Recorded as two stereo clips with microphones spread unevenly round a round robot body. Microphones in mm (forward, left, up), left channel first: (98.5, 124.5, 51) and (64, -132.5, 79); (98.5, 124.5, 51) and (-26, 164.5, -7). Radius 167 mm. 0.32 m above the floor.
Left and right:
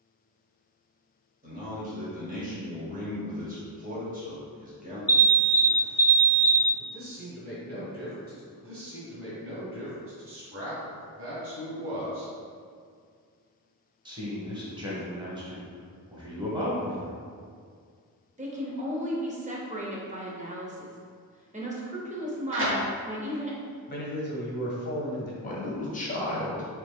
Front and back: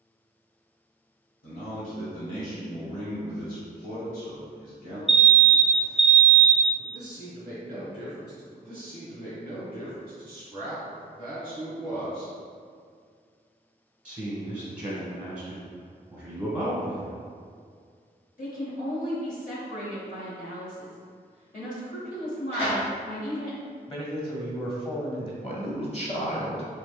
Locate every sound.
1.4 s a man speaking: 45° right, 2.0 m
5.1 s an alarm: 175° left, 0.5 m
6.8 s a man speaking: 145° right, 1.9 m
8.5 s a man speaking: 145° right, 1.5 m
14.1 s a man speaking: 170° right, 1.0 m
18.4 s a woman speaking: 40° right, 1.1 m
22.5 s tearing paper: 80° right, 0.9 m
23.9 s a man speaking: 45° left, 1.9 m
25.4 s a man speaking: 35° left, 1.5 m